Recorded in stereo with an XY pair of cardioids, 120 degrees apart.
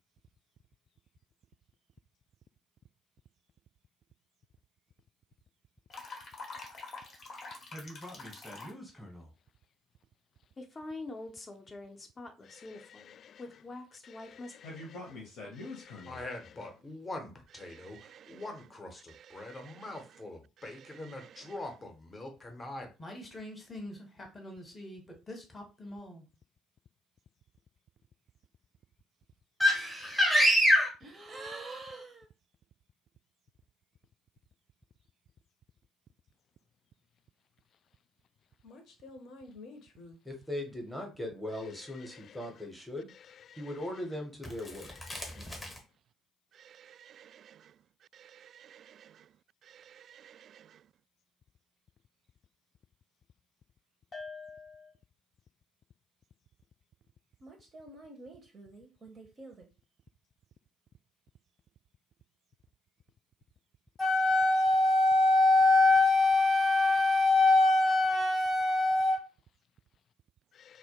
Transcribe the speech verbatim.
Have you brought me sad news, Colonel? A fine old soldier in spotless uniform, with waxed white mustache. Have you brought me sad news, Colonel? I had but one potato, one crust of bread, a mouthful of bacon, and a drop of milk, and I... Mighty strange things happen on the sea, but this topped them all. Much they'll mind me, Truth. If they did not get well as soon as he thought they should, he would order them to their work. Much they'll mind me, truly, when they feel the...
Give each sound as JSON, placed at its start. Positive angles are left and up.
{"t": 5.9, "sound": "dripping", "azimuth_deg": 45, "distance_m": 0.6}
{"t": 7.7, "sound": "a man speaking", "azimuth_deg": 5, "distance_m": 0.9}
{"t": 10.6, "sound": "a woman speaking", "azimuth_deg": 25, "distance_m": 0.5}
{"t": 14.6, "sound": "a man speaking", "azimuth_deg": 65, "distance_m": 0.7}
{"t": 16.1, "sound": "a man speaking", "azimuth_deg": 25, "distance_m": 0.6}
{"t": 23.0, "sound": "a man speaking", "azimuth_deg": 25, "distance_m": 0.8}
{"t": 29.6, "sound": "a scream", "azimuth_deg": 5, "distance_m": 0.8}
{"t": 31.0, "sound": "a gasp", "azimuth_deg": -25, "distance_m": 0.5}
{"t": 38.6, "sound": "a woman speaking", "azimuth_deg": 65, "distance_m": 0.7}
{"t": 40.2, "sound": "a man speaking", "azimuth_deg": 5, "distance_m": 0.7}
{"t": 44.4, "sound": "tearing paper", "azimuth_deg": 15, "distance_m": 0.7}
{"t": 54.1, "sound": "a bell", "azimuth_deg": 35, "distance_m": 0.6}
{"t": 57.4, "sound": "a woman speaking", "azimuth_deg": -30, "distance_m": 0.5}
{"t": 64.0, "sound": "a flute", "azimuth_deg": 15, "distance_m": 0.8}